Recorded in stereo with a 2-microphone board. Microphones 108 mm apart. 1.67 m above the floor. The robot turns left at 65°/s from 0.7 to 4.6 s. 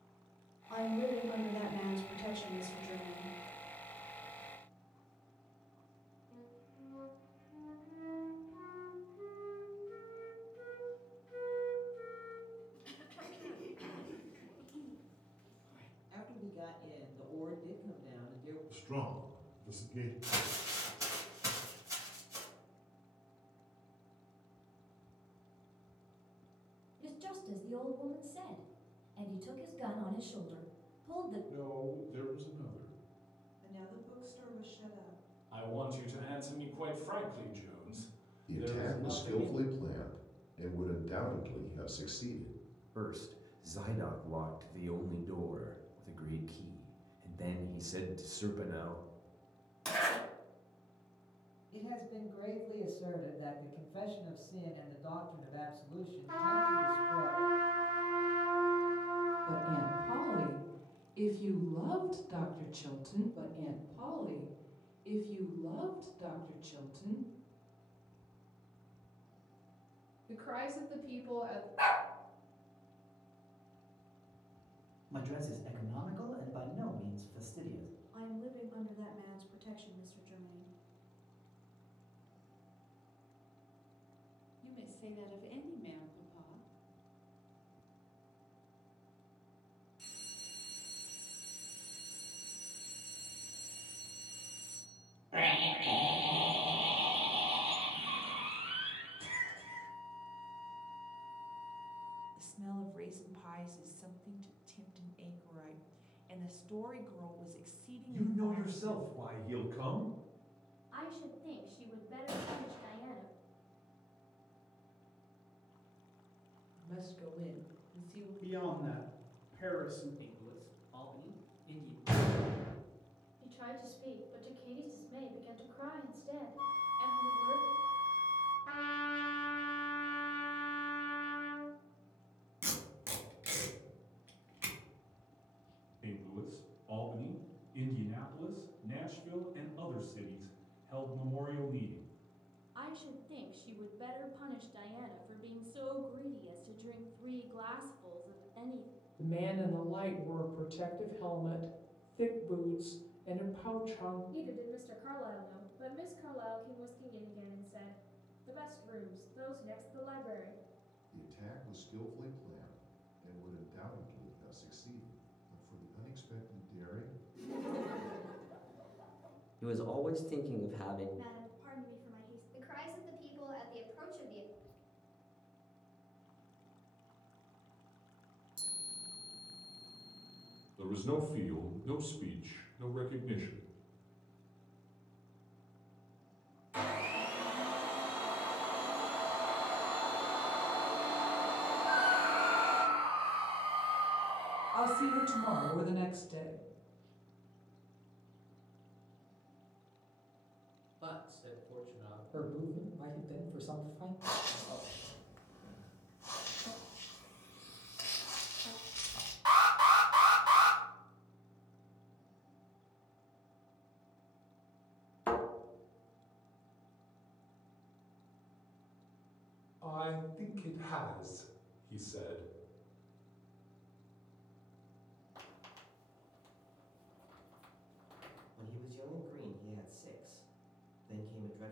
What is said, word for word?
I am living under that man's protection, Miss Virginia. After we got in, the ore did come down and there was strong. Investigate. It's just as the old woman said. And he took his gun on his shoulder, pulled the... No, there was another. And now the bookstore was shut up. I want you to answer me quite frankly, Jones. The attack was skillfully planned and would undoubtedly have succeeded. First, Zydok locked the only door with a great key, and then he said to Serponel, "It has been gravely asserted that the confession of sin and the doctrine of absolution tend to destroy." But Aunt Polly, if you loved Doctor Chilton, but Aunt Polly, if you loved Doctor Chilton. The cries of the people at My dress is economical and by no means fastidious. I am living under that man's protection, Mister Germain. You may say that of any man, Papa. The smell of raisin pies is something to tempt an anchorite, and the story girl was exceedingly... You know yourself why he'll come. I should think she would better punish Diana. Must go in and see what... Beyond that, Paris and Nicholas, Albany, Indian. He tried to speak, but to Katie's dismay began to cry instead. And the word... Saint Louis, Albany, Indianapolis, Nashville, and other cities held memorial meetings. I should think she would better punish Diana for being so greedy as to drink three glassfuls of anything. The man in the light wore a protective helmet, thick boots, and a pouch hung. Neither did Mister Carlyle know, but Miss Carlyle came whisking in again and said, "The best rooms, those next to the library." The attack was skillfully planned and would undoubtedly have succeeded, but for the unexpected daring. He was always thinking of having... Madam, pardon me for my haste. The cries of the people at the approach of the... There was no feel, no speech, no recognition. I'll see her tomorrow or the next day. But, said Fortunato, her movement might have been for some fight. Oh. I think it has, he said. When he was young and green, he had six. Then came a dreadful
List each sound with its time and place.
0.7 s a woman speaking: 145° left, 1.3 m; by 3.3 s 20° right, 1.3 m
6.3 s a flute: 5° right (ahead or behind), 0.9 m
12.7 s throat clearing: 10° left (ahead or behind), 0.6 m
16.1 s a woman speaking: 45° right (ahead or behind), 1.7 m
18.7 s a man speaking: 15° right (ahead or behind), 1.6 m
20.2 s crumpling: 30° right (ahead or behind), 1.3 m
27.0 s a woman speaking: 55° right (ahead or behind), 1.3 m
31.5 s a man speaking: 85° right, 1.6 m
33.6 s a woman speaking: 60° right (ahead or behind), 1.8 m
35.5 s a man speaking: 65° right (ahead or behind), 1.4 m
38.5 s a man speaking: 60° left (ahead or behind), 0.9 m
43.0 s a man speaking: 35° right (ahead or behind), 0.5 m
49.9 s a zipper: 5° left (ahead or behind), 1.7 m
51.7 s a man speaking: 60° left (ahead or behind), 1.0 m
56.3 s a trumpet: 40° right (ahead or behind), 1.1 m
59.5 s a woman speaking: 30° right (ahead or behind), 1.7 m
63.4 s a woman speaking: 70° right (ahead or behind), 1.4 m
70.3 s a woman speaking: 70° right (ahead or behind), 1.7 m
71.8 s a dog barking: 25° right (ahead or behind), 1.8 m
75.1 s a man speaking: 80° right, 1.2 m
78.1 s a woman speaking: 50° right (ahead or behind), 0.8 m
84.6 s a woman speaking: 70° left (ahead or behind), 0.6 m
90.0 s a bell: 5° left (ahead or behind), 1.3 m
95.3 s a scream: 65° right (ahead or behind), 1.0 m
99.6 s a flute: 40° right (ahead or behind), 1.6 m
102.4 s a woman speaking: 10° right (ahead or behind), 0.5 m
108.1 s a man speaking: 25° right (ahead or behind), 0.6 m
110.9 s a woman speaking: 15° right (ahead or behind), 1.4 m
112.3 s a gunshot: 35° right (ahead or behind), 1.7 m
116.8 s a woman speaking: 5° right (ahead or behind), 1.0 m
118.4 s a man speaking: 20° left (ahead or behind), 1.5 m
120.2 s a man speaking: 35° left (ahead or behind), 1.1 m
122.1 s an explosion: 35° right (ahead or behind), 1.9 m
123.4 s a woman speaking: 65° right (ahead or behind), 1.7 m
126.6 s a flute: 55° left (ahead or behind), 0.7 m
128.7 s a trumpet: 15° left (ahead or behind), 1.1 m
132.6 s tape being pulled: 20° right (ahead or behind), 0.7 m
136.0 s a man speaking: 30° right (ahead or behind), 2.0 m
142.8 s a woman speaking: 50° right (ahead or behind), 0.5 m
149.2 s a woman speaking: 60° left (ahead or behind), 0.8 m
154.3 s a woman speaking: 45° right (ahead or behind), 1.7 m
161.1 s a man speaking: 40° right (ahead or behind), 1.3 m
167.3 s laughter: centre (ahead or behind), 1.0 m
169.6 s a man speaking: 5° left (ahead or behind), 0.6 m
171.2 s a woman speaking: 40° right (ahead or behind), 0.7 m
172.5 s a woman speaking: centre (ahead or behind), 1.9 m
174.5 s whispering: 10° left (ahead or behind), 0.5 m
178.6 s a chime: 50° right (ahead or behind), 0.9 m
180.8 s a man speaking: 60° right (ahead or behind), 1.0 m
186.7 s a blender: 15° right (ahead or behind), 0.9 m
191.8 s a scream: 60° right (ahead or behind), 1.0 m
194.7 s a woman speaking: 60° left (ahead or behind), 1.0 m
201.0 s a man speaking: 65° right (ahead or behind), 0.9 m
202.3 s a man speaking: 55° right (ahead or behind), 1.1 m
204.2 s breathing: 25° left (ahead or behind), 0.5 m
209.4 s an alarm: 40° right (ahead or behind), 0.9 m
215.3 s a thud: 15° left (ahead or behind), 1.0 m
219.8 s a man speaking: 25° left (ahead or behind), 1.2 m
225.3 s footsteps: 35° right (ahead or behind), 2.0 m; by 228.4 s 5° right (ahead or behind), 2.5 m
228.6 s a man speaking: 50° right (ahead or behind), 1.3 m